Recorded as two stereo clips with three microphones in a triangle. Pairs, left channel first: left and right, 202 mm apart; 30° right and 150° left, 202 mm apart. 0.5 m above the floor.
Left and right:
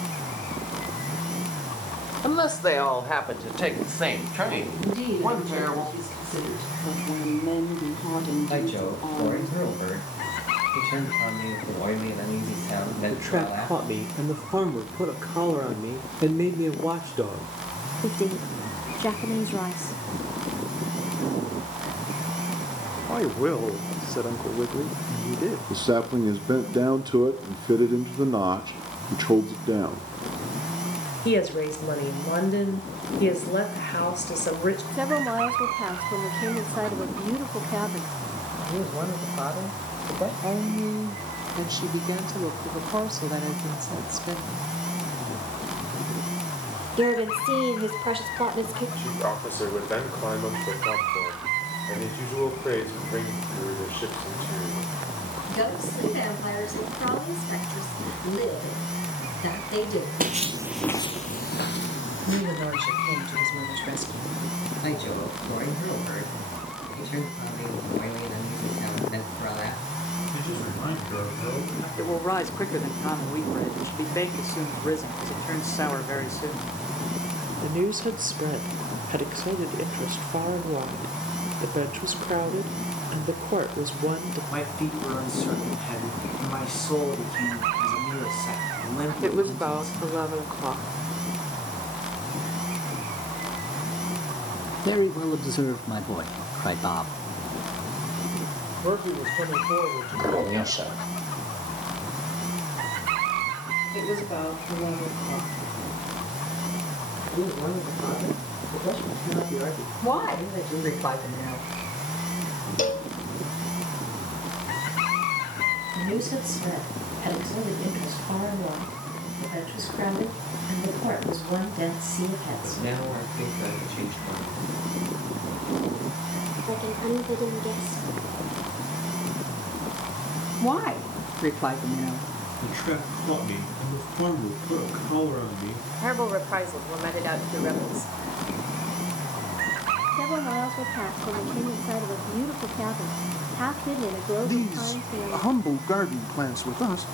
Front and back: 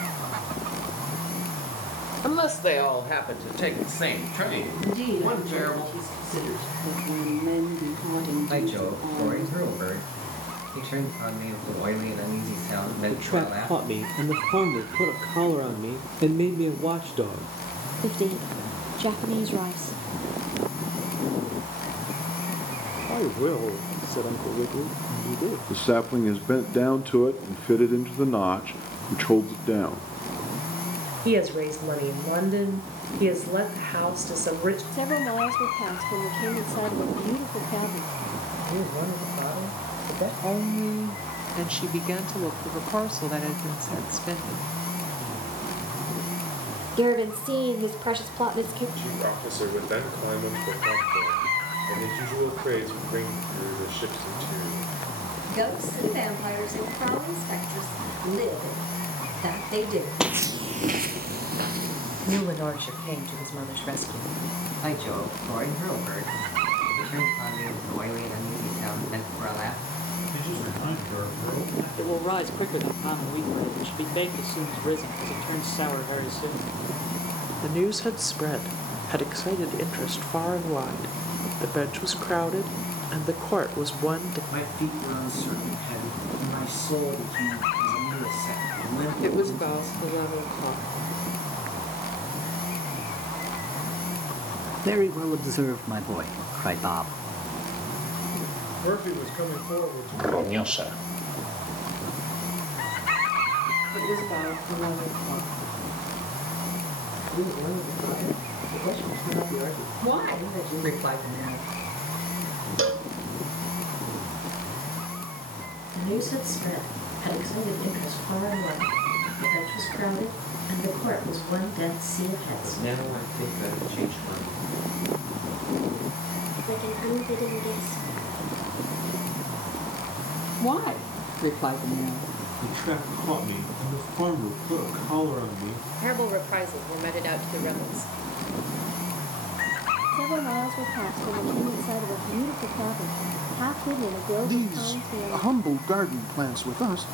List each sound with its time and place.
2.2 s a woman speaking: 35° left, 1.0 m; by 5.8 s 15° right, 4 m
4.8 s a woman speaking: 50° right, 8.5 m
6.8 s a woman speaking: 145° left, 1.8 m
8.5 s a man speaking: 140° left, 2.5 m
13.1 s a man speaking: 160° right, 1.0 m
18.0 s a woman speaking: 155° left, 0.8 m
23.1 s a man speaking: 5° left, 0.8 m
25.7 s a man speaking: 100° right, 0.9 m
31.2 s a woman speaking: 120° left, 1.8 m
34.9 s a woman speaking: 10° right, 0.9 m
38.6 s a man speaking: 175° right, 2.5 m
40.4 s a woman speaking: 130° right, 1.0 m
47.0 s a woman speaking: 145° right, 2 m
49.0 s a man speaking: 170° left, 2.5 m
55.5 s a woman speaking: 100° left, 4 m
60.2 s footsteps: 125° right, 0.7 m; by 62.4 s 105° left, 1.6 m
62.2 s a woman speaking: 110° right, 1.9 m
64.8 s a man speaking: 55° left, 4.5 m
70.3 s a man speaking: 20° left, 8 m
72.0 s a man speaking: 20° left, 1.4 m
77.6 s a woman speaking: 120° right, 1.1 m
84.5 s a man speaking: straight ahead, 4 m
89.2 s a woman speaking: 10° right, 1.2 m
94.8 s a man speaking: 100° left, 0.8 m
98.8 s a man speaking: 30° right, 1.9 m
100.1 s a man speaking: 130° right, 1.3 m
103.9 s a woman speaking: 25° left, 8.5 m
107.2 s a man speaking: 5° left, 6.5 m
110.0 s a woman speaking: 160° left, 2 m
112.8 s a cowbell: 140° left, 0.8 m
116.0 s a woman speaking: 40° right, 3.5 m
122.6 s a man speaking: 55° right, 8 m
126.7 s a woman speaking: 25° right, 1.8 m
130.6 s a woman speaking: 15° left, 1.2 m
132.6 s a man speaking: 85° left, 3.5 m
136.0 s a woman speaking: 165° right, 1.6 m
140.1 s a woman speaking: 170° right, 1.3 m
144.4 s a man speaking: 130° left, 0.7 m